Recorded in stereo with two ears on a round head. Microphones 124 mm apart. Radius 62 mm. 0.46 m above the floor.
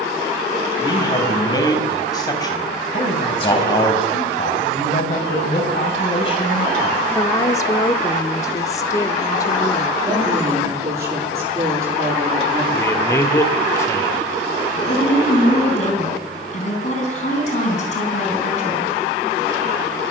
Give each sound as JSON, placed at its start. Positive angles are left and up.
{"t": 0.8, "sound": "a man speaking", "side_deg": 30, "distance_m": 3.0}
{"t": 2.9, "sound": "a man speaking", "side_deg": 40, "distance_m": 3.5}
{"t": 7.2, "sound": "a woman speaking", "side_deg": 20, "distance_m": 0.8}
{"t": 10.0, "sound": "a woman speaking", "side_deg": -20, "distance_m": 9.5}
{"t": 12.7, "sound": "a man speaking", "side_deg": 20, "distance_m": 1.4}
{"t": 14.8, "sound": "a woman speaking", "side_deg": 50, "distance_m": 4.0}